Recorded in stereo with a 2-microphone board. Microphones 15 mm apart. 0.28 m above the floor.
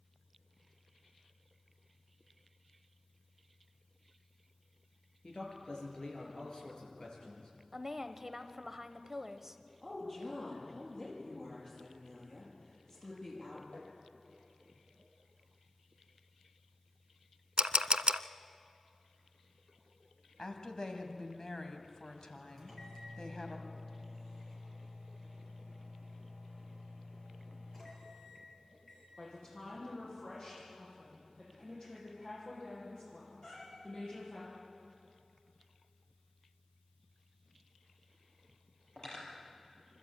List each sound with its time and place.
5.2 s a man speaking: 50° left (ahead or behind), 5.5 m
7.7 s a woman speaking: 25° right (ahead or behind), 1.1 m
9.8 s a woman speaking: 30° left (ahead or behind), 7 m
13.7 s tapping: 85° left, 4.5 m
17.6 s a camera shutter: 70° right (ahead or behind), 0.5 m
20.4 s a woman speaking: 45° left (ahead or behind), 1.9 m
22.6 s a microwave: 25° left (ahead or behind), 5.5 m
29.2 s a woman speaking: 50° left (ahead or behind), 10 m
33.4 s a cat meowing: 60° left (ahead or behind), 9.5 m
39.0 s cutlery clinking: 45° left (ahead or behind), 4 m